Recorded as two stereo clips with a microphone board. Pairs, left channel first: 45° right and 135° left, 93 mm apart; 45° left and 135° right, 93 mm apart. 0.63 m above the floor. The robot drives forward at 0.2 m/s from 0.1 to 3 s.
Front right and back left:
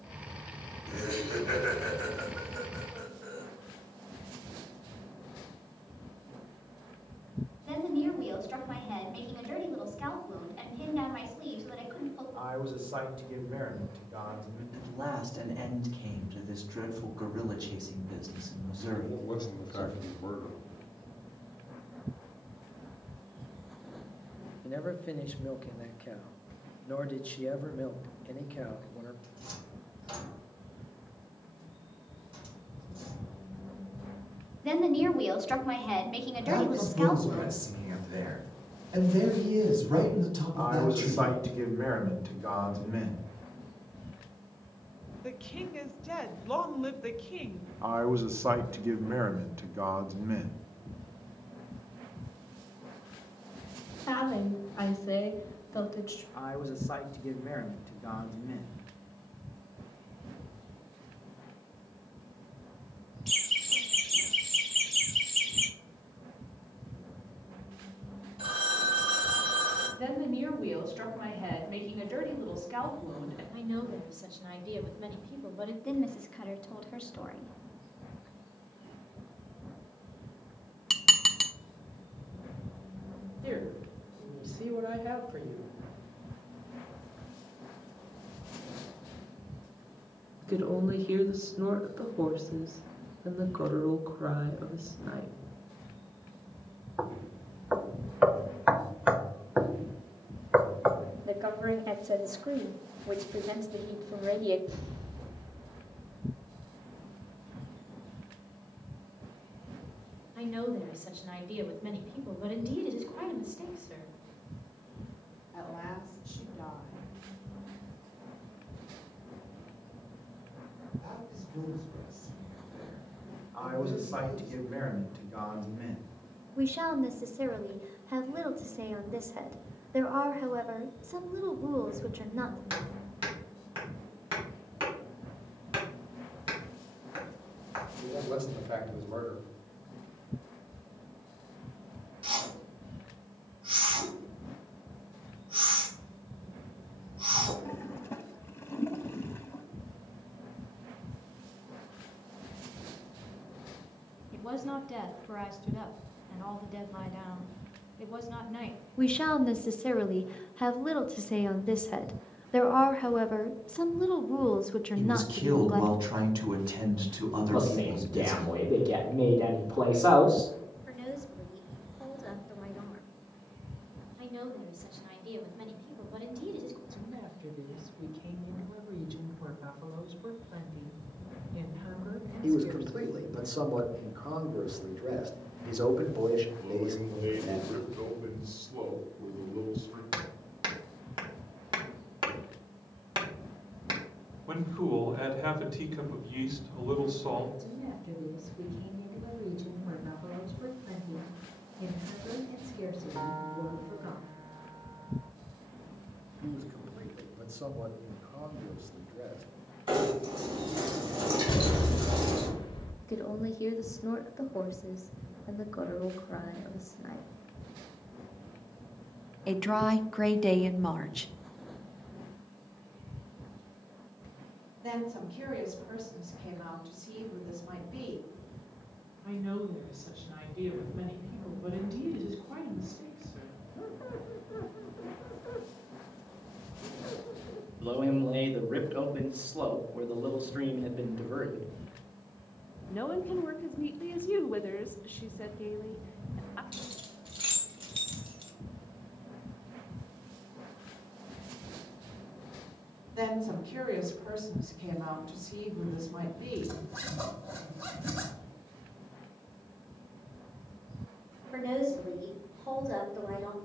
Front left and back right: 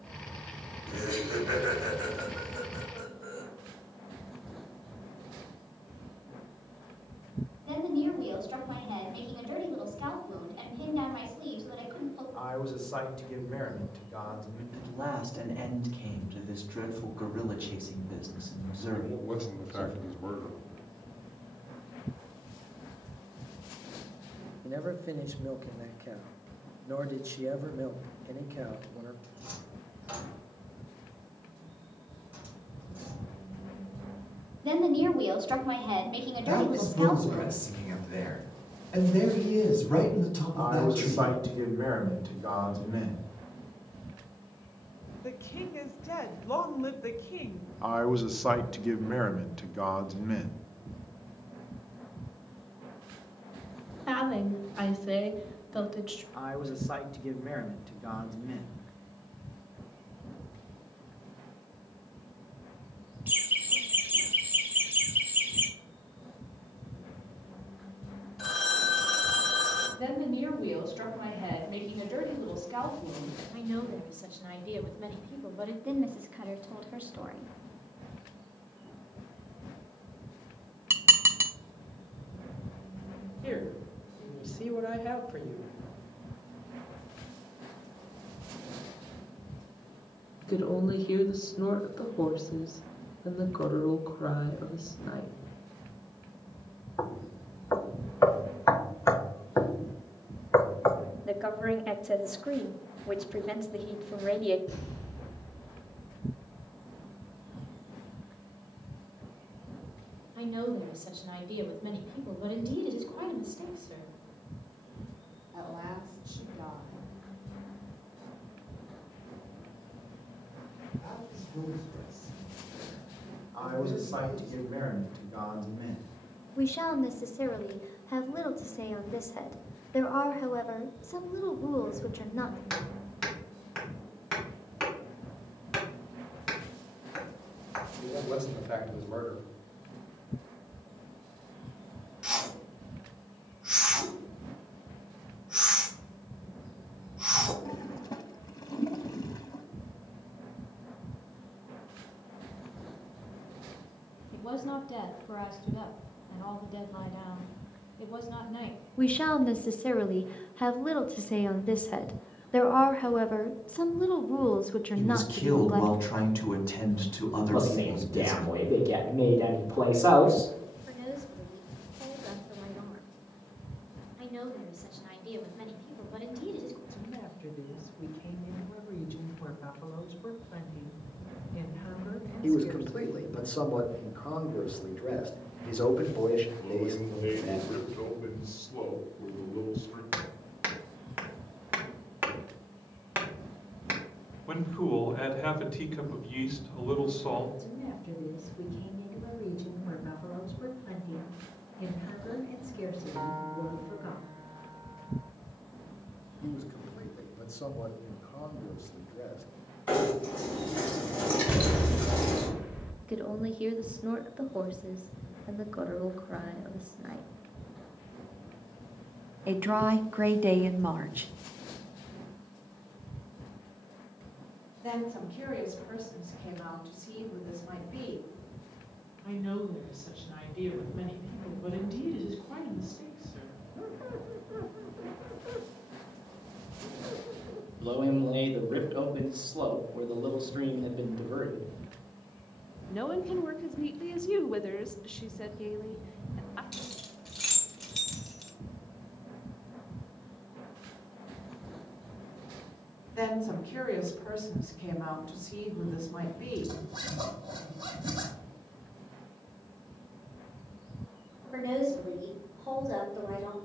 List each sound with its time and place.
0.9 s laughter: 160° left, 3 m
7.7 s a woman speaking: 155° right, 3.5 m
12.3 s a man speaking: 125° left, 2.5 m
14.7 s a man speaking: 160° left, 2 m
18.9 s a man speaking: 55° right, 1.1 m
24.6 s a man speaking: 110° right, 0.6 m
29.2 s a cupboard door: 155° left, 1.9 m
34.6 s a woman speaking: 140° right, 1.2 m
36.5 s a man speaking: 115° left, 3.5 m
40.6 s a man speaking: straight behind, 3.5 m
45.2 s a woman speaking: 30° left, 0.6 m
47.8 s a man speaking: 135° left, 0.5 m
54.1 s a woman speaking: 50° right, 1.1 m
56.3 s a man speaking: 50° right, 0.6 m
63.3 s laughter: 130° right, 0.8 m
68.4 s a phone ringing: 135° left, 2 m
70.0 s a woman speaking: straight behind, 3 m
73.5 s a woman speaking: 160° left, 1.5 m
75.8 s a woman speaking: 105° right, 0.8 m
80.9 s dishes clattering: 130° right, 0.5 m
83.4 s a woman speaking: 125° left, 1.7 m
90.4 s a woman speaking: 85° left, 1.4 m
97.0 s knocking: 70° left, 0.7 m
101.2 s a woman speaking: 140° left, 0.9 m
104.7 s an explosion: 100° left, 3 m
110.3 s a woman speaking: 150° right, 2 m
115.5 s a woman speaking: 125° right, 1.1 m
121.0 s a man speaking: 130° left, 3.5 m
123.5 s a man speaking: 155° right, 2.5 m
126.6 s a woman speaking: 90° left, 0.8 m
132.7 s hammering: 130° left, 3 m
138.0 s a man speaking: 145° left, 1.8 m
142.2 s a whoosh: 145° left, 0.8 m
147.7 s a toilet flushing: 10° left, 0.6 m
154.3 s a woman speaking: 55° left, 0.9 m
159.0 s a woman speaking: 5° left, 0.5 m
165.0 s a man speaking: 105° left, 2 m
167.5 s a man speaking: 170° left, 4 m
170.9 s a woman speaking: 135° right, 1.3 m
174.2 s a woman speaking: 145° left, 2.0 m
176.9 s a woman speaking: 110° left, 1.2 m
182.4 s a man speaking: 115° left, 1.3 m
186.6 s a man speaking: 105° left, 2 m
190.1 s hammering: 155° left, 1.4 m
194.5 s a man speaking: 120° left, 1.5 m
197.6 s a woman speaking: 105° left, 3 m
203.2 s a piano: 175° left, 0.8 m
206.4 s a man speaking: 85° left, 1.0 m
209.9 s knocking: 120° left, 4 m
211.5 s an explosion: 60° right, 0.8 m
213.0 s a woman speaking: 70° right, 0.7 m
219.5 s a woman speaking: 130° right, 0.5 m
224.8 s a woman speaking: 155° left, 3 m
229.2 s a woman speaking: 140° left, 1.5 m
233.8 s a squeak: 90° right, 0.8 m
237.8 s a man speaking: 155° right, 1.3 m
242.9 s a woman speaking: 20° right, 0.5 m
246.7 s keys jangling: 130° left, 1.6 m
253.1 s a woman speaking: 110° left, 4 m
256.6 s a zipper: 160° right, 4 m
261.5 s a woman speaking: straight behind, 3 m